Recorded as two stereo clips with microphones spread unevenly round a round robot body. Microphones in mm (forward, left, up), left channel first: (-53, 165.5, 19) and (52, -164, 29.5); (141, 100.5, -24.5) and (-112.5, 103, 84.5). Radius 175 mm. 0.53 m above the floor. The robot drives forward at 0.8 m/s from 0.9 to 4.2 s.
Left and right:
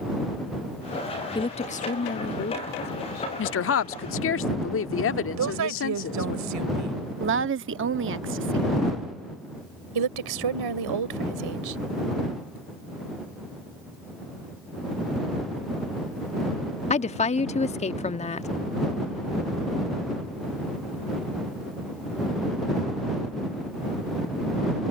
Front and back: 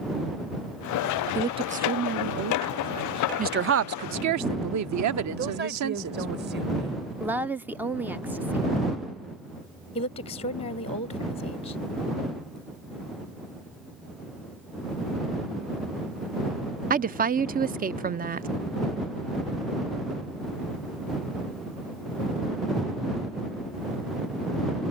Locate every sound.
1.4 s a woman speaking: 55° left; by 3.3 s 165° left
3.4 s a woman speaking: 100° left; by 6.4 s 150° left
5.4 s a woman speaking: 115° right
7.2 s a woman speaking: 60° right
9.9 s a woman speaking: 60° right
16.9 s a woman speaking: 105° left